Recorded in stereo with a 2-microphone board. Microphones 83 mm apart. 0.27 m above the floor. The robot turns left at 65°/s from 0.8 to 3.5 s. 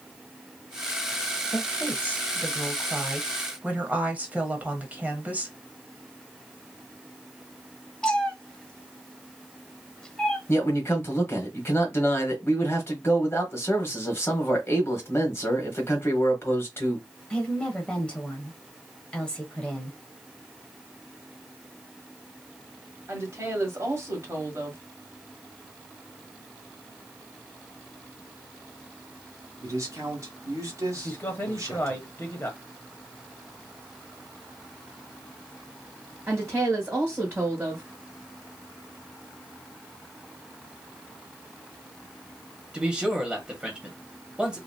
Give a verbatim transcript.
"It fits," the girl cried, when her eyes fell upon the canvas. Yet when you come to look at it, you cannot deny that we would have to go without the services of some of our ablest men, sir, if the country were opposed to... "I've never been to one," Elsie put in. And a tale is also told of... It is Count Eustace... He's got any try. Dig it up. And a tale is also told of... To be sure, laughed the Frenchman. Once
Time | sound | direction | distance
1.5 | a woman speaking | 30° left (ahead or behind) | 0.9 m
8.0 | a cat meowing | 10° left (ahead or behind) | 0.6 m
10.5 | a man speaking | 30° left (ahead or behind) | 1.2 m
17.3 | a woman speaking | 10° left (ahead or behind) | 1.0 m
23.1 | a woman speaking | 35° right (ahead or behind) | 1.5 m
29.6 | a man speaking | 40° right (ahead or behind) | 1.4 m
30.9 | a man speaking | 25° left (ahead or behind) | 1.2 m
36.3 | a woman speaking | 20° right (ahead or behind) | 1.7 m
42.7 | a man speaking | 10° right (ahead or behind) | 1.4 m